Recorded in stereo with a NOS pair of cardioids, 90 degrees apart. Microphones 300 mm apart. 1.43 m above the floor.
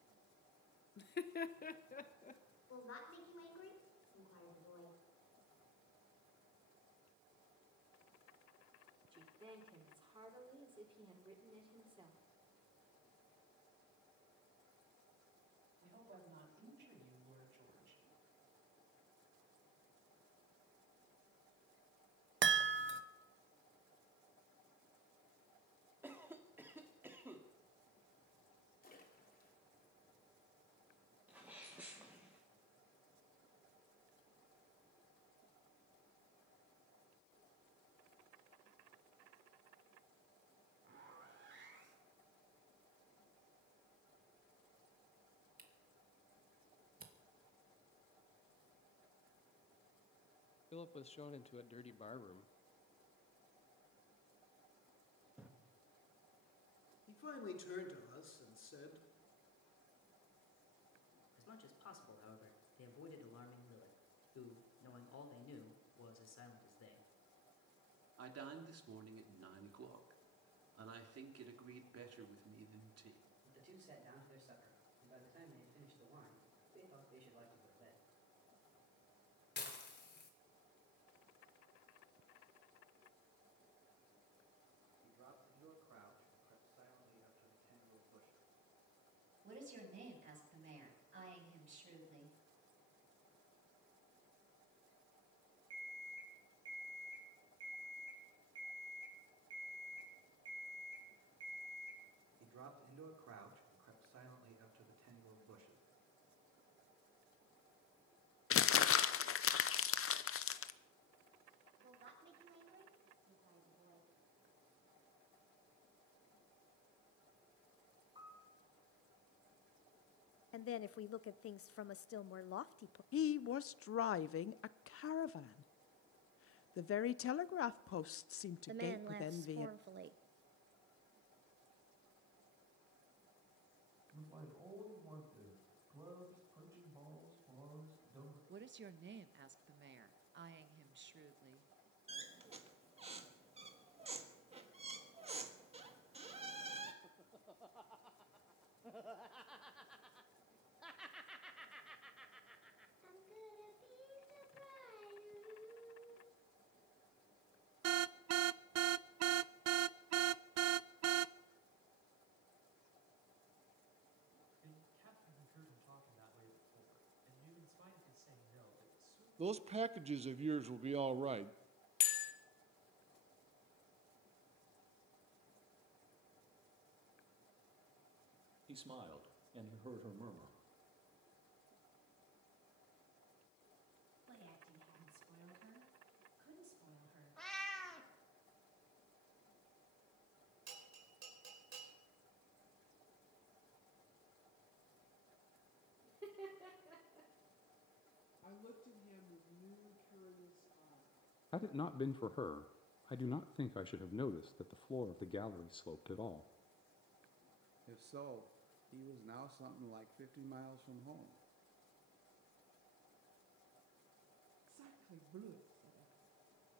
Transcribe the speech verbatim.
Will that make you angry? Inquired the boy. She thanked him as heartily as if he had written it himself. I hope I'm not injuring you, Lord George. Philip was shown into a dirty barroom. He finally turned to us and said, as much as possible, however, they avoided alarming Lilith, who, knowing all they knew, was as silent as they. I dined this morning at nine o'clock, and I think it agreed better with me than tea. The two sat down to their supper, and by the time they had finished the wine, they thought they should like to go to bed. What is your name? Asked the mayor, eyeing him shrewdly. He dropped into a crouch and crept silently up to the tangle of bushes. Will that make you angry? Replied the boy. And then if we look at things from a still more lofty point. He was driving a caravan. The very telegraph posts seemed to gape with envy. The man laughed scornfully. You'll find all you want there. Gloves, punching balls, flaws, donuts. What is your name? Asked the mayor, eyeing him shrewdly. Those packages of yours will be all right. He smiled, and he heard her murmur. What acting hadn't spoiled her? Couldn't spoil her. Ah! I looked at him with new, curious eyes. Had it not been for her, I do not think I should have noticed that the floor of the gallery sloped at all. If so, he was now something like fifty miles from home. Exactly, bleu.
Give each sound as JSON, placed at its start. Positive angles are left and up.
{"t": 1.0, "sound": "laughter", "azimuth_deg": 35, "distance_m": 1.0}
{"t": 2.7, "sound": "a woman speaking", "azimuth_deg": 55, "distance_m": 5.0}
{"t": 9.1, "sound": "a woman speaking", "azimuth_deg": -15, "distance_m": 5.0}
{"t": 15.8, "sound": "a woman speaking", "azimuth_deg": -35, "distance_m": 8.5}
{"t": 22.4, "sound": "a chime", "azimuth_deg": -40, "distance_m": 1.1}
{"t": 26.0, "sound": "a cough", "azimuth_deg": -5, "distance_m": 3.0}
{"t": 28.8, "sound": "a splash", "azimuth_deg": 30, "distance_m": 3.5}
{"t": 31.3, "sound": "a sneeze", "azimuth_deg": -5, "distance_m": 1.9}
{"t": 40.8, "sound": "a zipper", "azimuth_deg": -40, "distance_m": 3.0}
{"t": 45.6, "sound": "a camera shutter", "azimuth_deg": -30, "distance_m": 2.5}
{"t": 50.7, "sound": "a man speaking", "azimuth_deg": 20, "distance_m": 0.8}
{"t": 55.4, "sound": "breathing", "azimuth_deg": -5, "distance_m": 2.5}
{"t": 57.1, "sound": "a man speaking", "azimuth_deg": 40, "distance_m": 3.0}
{"t": 61.4, "sound": "a man speaking", "azimuth_deg": 60, "distance_m": 3.5}
{"t": 68.2, "sound": "a man speaking", "azimuth_deg": -55, "distance_m": 3.0}
{"t": 73.4, "sound": "a man speaking", "azimuth_deg": -25, "distance_m": 6.5}
{"t": 79.6, "sound": "dishes clattering", "azimuth_deg": 35, "distance_m": 3.5}
{"t": 85.0, "sound": "a man speaking", "azimuth_deg": -70, "distance_m": 6.5}
{"t": 89.4, "sound": "a woman speaking", "azimuth_deg": -40, "distance_m": 8.5}
{"t": 95.7, "sound": "an alarm clock", "azimuth_deg": -55, "distance_m": 6.0}
{"t": 102.4, "sound": "a man speaking", "azimuth_deg": -60, "distance_m": 3.5}
{"t": 108.5, "sound": "crumpling", "azimuth_deg": 50, "distance_m": 0.8}
{"t": 111.8, "sound": "a woman speaking", "azimuth_deg": -40, "distance_m": 7.0}
{"t": 118.2, "sound": "a piano", "azimuth_deg": -15, "distance_m": 6.0}
{"t": 120.5, "sound": "a woman speaking", "azimuth_deg": 50, "distance_m": 0.6}
{"t": 123.1, "sound": "a woman speaking", "azimuth_deg": 45, "distance_m": 0.6}
{"t": 128.7, "sound": "a woman speaking", "azimuth_deg": -35, "distance_m": 0.9}
{"t": 134.1, "sound": "a man speaking", "azimuth_deg": -10, "distance_m": 5.5}
{"t": 138.5, "sound": "a woman speaking", "azimuth_deg": -40, "distance_m": 1.2}
{"t": 142.1, "sound": "a squeak", "azimuth_deg": -20, "distance_m": 1.6}
{"t": 147.0, "sound": "laughter", "azimuth_deg": 0, "distance_m": 0.7}
{"t": 153.0, "sound": "singing", "azimuth_deg": 0, "distance_m": 1.9}
{"t": 157.8, "sound": "an alarm", "azimuth_deg": -60, "distance_m": 0.5}
{"t": 164.6, "sound": "a man speaking", "azimuth_deg": -50, "distance_m": 6.5}
{"t": 169.4, "sound": "a man speaking", "azimuth_deg": -20, "distance_m": 0.8}
{"t": 172.0, "sound": "a bell", "azimuth_deg": 65, "distance_m": 1.1}
{"t": 178.7, "sound": "a man speaking", "azimuth_deg": -20, "distance_m": 2.0}
{"t": 184.3, "sound": "a woman speaking", "azimuth_deg": -50, "distance_m": 8.0}
{"t": 187.4, "sound": "a cat meowing", "azimuth_deg": 0, "distance_m": 2.0}
{"t": 190.7, "sound": "a bell", "azimuth_deg": -60, "distance_m": 5.0}
{"t": 196.0, "sound": "laughter", "azimuth_deg": -10, "distance_m": 4.5}
{"t": 198.4, "sound": "a woman speaking", "azimuth_deg": 25, "distance_m": 2.0}
{"t": 201.5, "sound": "a man speaking", "azimuth_deg": 15, "distance_m": 0.6}
{"t": 207.9, "sound": "a man speaking", "azimuth_deg": -35, "distance_m": 0.9}
{"t": 214.7, "sound": "a woman speaking", "azimuth_deg": -70, "distance_m": 1.2}